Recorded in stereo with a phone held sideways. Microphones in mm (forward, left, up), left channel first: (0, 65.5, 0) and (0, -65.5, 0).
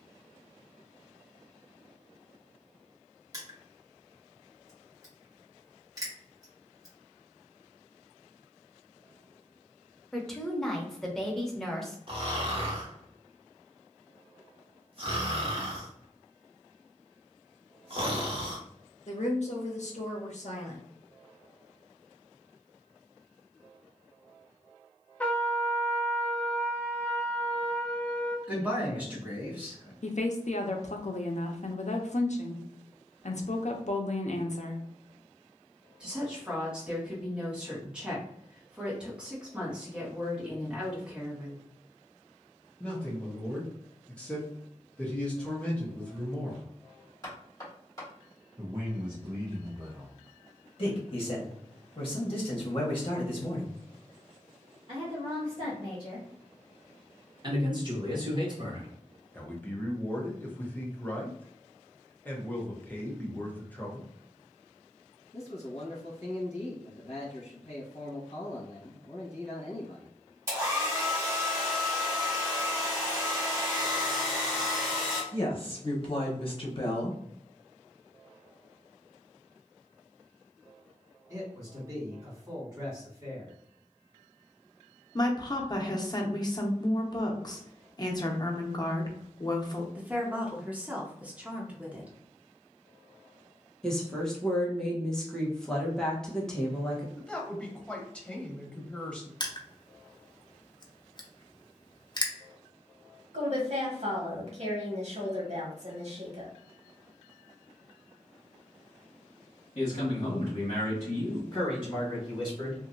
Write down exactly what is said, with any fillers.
For two nights, the baby's nurse The rooms over the store were silent. Goodbye, Mister Graves. He faced the other pluckily enough and without flinching, and spoke up boldly in answer. To such frauds there could be no certain check, for it took six months to get word in and out of Caribou. Nothing, my lord, except that he is tormented with remorse. The wing was bleeding a little. Dick, he said, we're some distance from where we started this morning. I had the wrong stunt, Major. And against Julius, who hates burning. That would be rewarded if we think right. And will the pay be worth the trouble? This was a wonderful thing indeed, that the Badger should pay a formal call on them, or indeed on anybody. Yes, replied Mister Bell. It was to be a full-dress affair. My papa has sent me some more books, answered Ermengarde, woeful. The fair model herself was charmed with it. His first word made Miss Greeb flutter back to the table like a... That would be quite tame in comparison. Combeferre followed, carrying the shoulder belts and the shika. He is coming home to be married to you. Courage, Margaret, he whispered.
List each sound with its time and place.
3.3 s crushing: 25° right (ahead or behind), 1.6 m
10.1 s a woman speaking: 5° left (ahead or behind), 0.7 m
12.1 s snoring: 45° right (ahead or behind), 1.0 m
19.1 s a woman speaking: 60° left (ahead or behind), 0.9 m
25.2 s a trumpet: 10° left (ahead or behind), 0.5 m
28.5 s a man speaking: 10° right (ahead or behind), 2.0 m
30.0 s a woman speaking: 60° left (ahead or behind), 0.6 m
36.0 s a woman speaking: 5° right (ahead or behind), 1.5 m
42.8 s a man speaking: 10° left (ahead or behind), 0.9 m
47.2 s knocking: 30° left (ahead or behind), 1.5 m
48.6 s a man speaking: 30° right (ahead or behind), 0.8 m
50.8 s a man speaking: 45° left (ahead or behind), 1.4 m
54.9 s a woman speaking: 40° right (ahead or behind), 1.1 m
57.4 s a man speaking: 35° right (ahead or behind), 1.4 m
59.3 s a man speaking: 15° left (ahead or behind), 0.9 m
65.3 s a man speaking: 50° left (ahead or behind), 1.3 m
70.5 s a hair dryer: 25° right (ahead or behind), 2.0 m
75.3 s a woman speaking: 45° left (ahead or behind), 0.9 m
81.3 s a man speaking: 25° right (ahead or behind), 2.0 m
85.2 s a woman speaking: 30° left (ahead or behind), 0.7 m
90.0 s a woman speaking: 10° right (ahead or behind), 0.7 m
93.8 s a woman speaking: 5° left (ahead or behind), 1.1 m
97.2 s a woman speaking: 10° left (ahead or behind), 0.8 m
99.4 s crushing: 35° left (ahead or behind), 0.6 m
103.3 s a woman speaking: 60° right (ahead or behind), 1.4 m
109.8 s a man speaking: 45° left (ahead or behind), 1.4 m
111.5 s a man speaking: 40° left (ahead or behind), 1.7 m